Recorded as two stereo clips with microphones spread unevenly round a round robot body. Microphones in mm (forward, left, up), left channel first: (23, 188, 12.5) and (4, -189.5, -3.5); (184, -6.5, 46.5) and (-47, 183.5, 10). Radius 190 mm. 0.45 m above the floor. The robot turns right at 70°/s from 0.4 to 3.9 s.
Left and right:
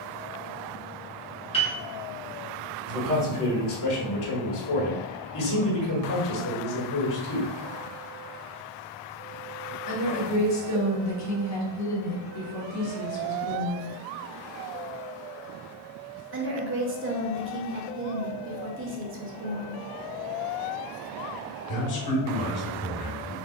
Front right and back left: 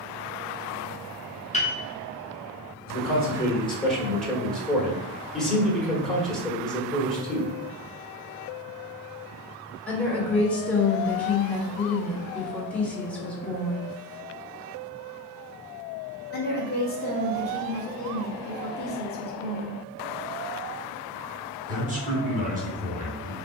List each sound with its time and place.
1.5 s a piano: 20° left, 1.3 m; by 1.8 s 35° left, 1.3 m
2.9 s a man speaking: 20° right, 2.0 m; by 7.5 s 55° left, 2.0 m
9.9 s a woman speaking: 50° left, 1.7 m
16.3 s a woman speaking: 85° right, 1.1 m
21.7 s a man speaking: 90° left, 2.5 m